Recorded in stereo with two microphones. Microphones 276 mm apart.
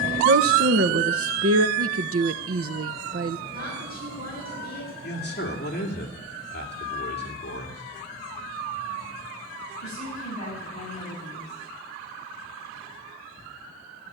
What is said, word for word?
No sooner were the spirit, we could do it easily by... Yes, sir, what is it? Asked the boys in chorus. We're seeking back my melodies.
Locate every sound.
0.2 s a woman speaking: 55° right (ahead or behind), 0.8 m
1.8 s a woman speaking: 55° right (ahead or behind), 0.5 m
3.5 s a woman speaking: 35° left (ahead or behind), 9.5 m
5.0 s a man speaking: 40° left (ahead or behind), 2.5 m
9.8 s a woman speaking: 25° left (ahead or behind), 9.5 m